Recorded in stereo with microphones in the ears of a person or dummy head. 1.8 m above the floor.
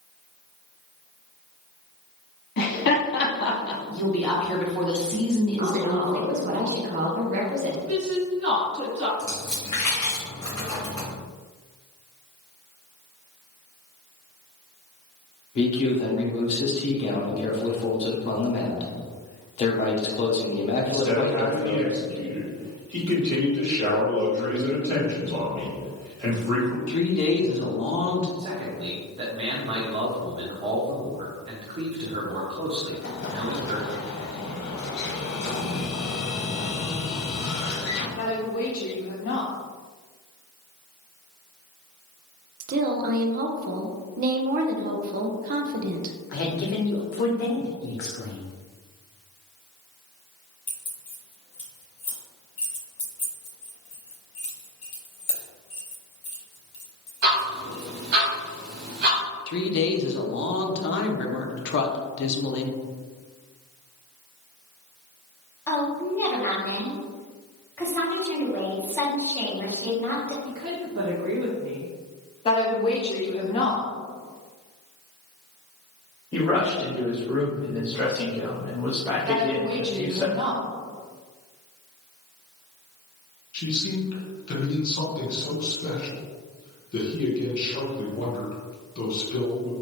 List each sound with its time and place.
2.6 s laughter: 55° left (ahead or behind), 1.2 m
3.9 s a woman speaking: 5° left (ahead or behind), 1.2 m
5.6 s a woman speaking: 40° right (ahead or behind), 0.7 m
7.9 s a woman speaking: 40° right (ahead or behind), 1.7 m
9.2 s a dropped coin: 20° left (ahead or behind), 1.5 m
15.6 s a man speaking: 40° left (ahead or behind), 0.8 m
20.8 s a man speaking: 15° right (ahead or behind), 1.8 m
26.9 s a woman speaking: 40° left (ahead or behind), 0.6 m
28.4 s a man speaking: 30° right (ahead or behind), 0.8 m
32.8 s an explosion: 60° left (ahead or behind), 1.1 m
38.2 s a woman speaking: 50° left (ahead or behind), 0.8 m
42.6 s a woman speaking: 50° right (ahead or behind), 0.6 m
46.3 s a man speaking: 40° left (ahead or behind), 0.6 m
50.7 s keys jangling: 30° left (ahead or behind), 2.0 m
57.2 s ticking: 50° right (ahead or behind), 1.6 m
59.5 s a woman speaking: 65° left (ahead or behind), 0.7 m
65.7 s a woman speaking: 10° left (ahead or behind), 1.3 m
70.4 s a woman speaking: 60° right (ahead or behind), 0.7 m
72.5 s a woman speaking: 30° left (ahead or behind), 0.9 m
76.3 s a man speaking: 15° left (ahead or behind), 0.7 m
79.3 s a woman speaking: 25° right (ahead or behind), 1.0 m
83.5 s a man speaking: 50° left (ahead or behind), 1.5 m